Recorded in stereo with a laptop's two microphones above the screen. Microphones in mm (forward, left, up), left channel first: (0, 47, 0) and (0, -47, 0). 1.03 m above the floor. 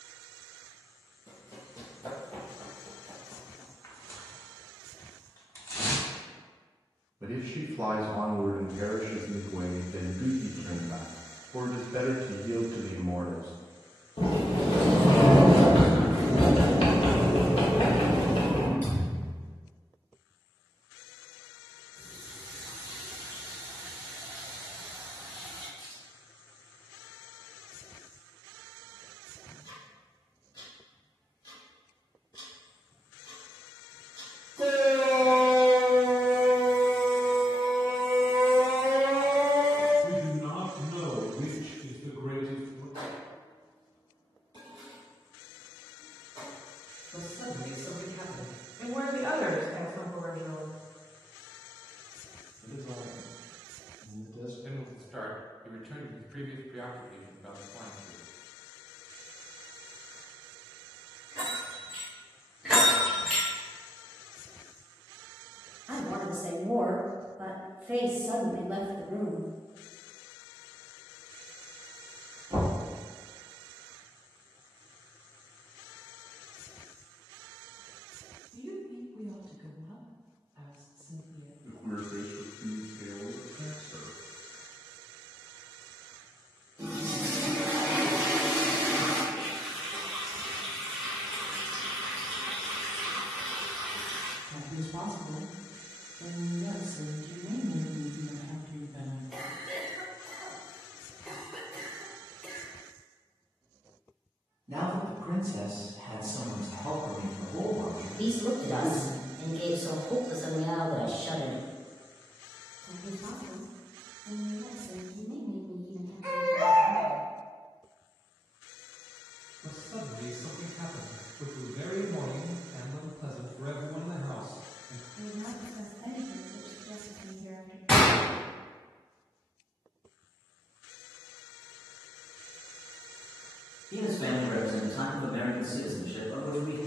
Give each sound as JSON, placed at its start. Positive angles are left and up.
{"t": 1.3, "sound": "running footsteps", "side_deg": 40, "distance_m": 1.4}
{"t": 3.8, "sound": "tearing paper", "side_deg": 30, "distance_m": 0.6}
{"t": 7.2, "sound": "a man speaking", "side_deg": -30, "distance_m": 0.7}
{"t": 14.2, "sound": "a sliding door", "side_deg": 80, "distance_m": 0.6}
{"t": 18.8, "sound": "a thud", "side_deg": -30, "distance_m": 1.5}
{"t": 21.9, "sound": "a running tap", "side_deg": -15, "distance_m": 1.2}
{"t": 25.8, "sound": "a crack", "side_deg": -45, "distance_m": 1.2}
{"t": 29.4, "sound": "ticking", "side_deg": 45, "distance_m": 0.9}
{"t": 34.6, "sound": "a shout", "side_deg": -35, "distance_m": 0.7}
{"t": 40.0, "sound": "a man speaking", "side_deg": -50, "distance_m": 1.5}
{"t": 43.0, "sound": "a microwave", "side_deg": -55, "distance_m": 0.8}
{"t": 47.1, "sound": "a man speaking", "side_deg": 15, "distance_m": 0.7}
{"t": 48.8, "sound": "a woman speaking", "side_deg": -55, "distance_m": 1.5}
{"t": 52.6, "sound": "a man speaking", "side_deg": 15, "distance_m": 1.4}
{"t": 54.6, "sound": "a man speaking", "side_deg": 0, "distance_m": 0.7}
{"t": 61.3, "sound": "a bell", "side_deg": -60, "distance_m": 1.1}
{"t": 62.6, "sound": "a bell", "side_deg": -5, "distance_m": 0.5}
{"t": 65.9, "sound": "a woman speaking", "side_deg": -20, "distance_m": 0.8}
{"t": 72.5, "sound": "knocking", "side_deg": -70, "distance_m": 1.0}
{"t": 78.5, "sound": "a woman speaking", "side_deg": -55, "distance_m": 1.5}
{"t": 81.6, "sound": "a man speaking", "side_deg": -55, "distance_m": 1.6}
{"t": 86.8, "sound": "a toilet flushing", "side_deg": -25, "distance_m": 0.5}
{"t": 89.3, "sound": "a running tap", "side_deg": 5, "distance_m": 0.6}
{"t": 94.5, "sound": "a woman speaking", "side_deg": -60, "distance_m": 1.0}
{"t": 99.3, "sound": "a cough", "side_deg": 5, "distance_m": 0.6}
{"t": 104.7, "sound": "a man speaking", "side_deg": -60, "distance_m": 1.5}
{"t": 108.2, "sound": "a woman speaking", "side_deg": 5, "distance_m": 0.6}
{"t": 112.8, "sound": "a woman speaking", "side_deg": -50, "distance_m": 0.8}
{"t": 116.2, "sound": "a baby crying", "side_deg": -45, "distance_m": 1.0}
{"t": 119.6, "sound": "a man speaking", "side_deg": -50, "distance_m": 1.6}
{"t": 125.2, "sound": "a woman speaking", "side_deg": -50, "distance_m": 0.6}
{"t": 127.9, "sound": "a gunshot", "side_deg": 10, "distance_m": 0.6}
{"t": 133.9, "sound": "a man speaking", "side_deg": 40, "distance_m": 0.6}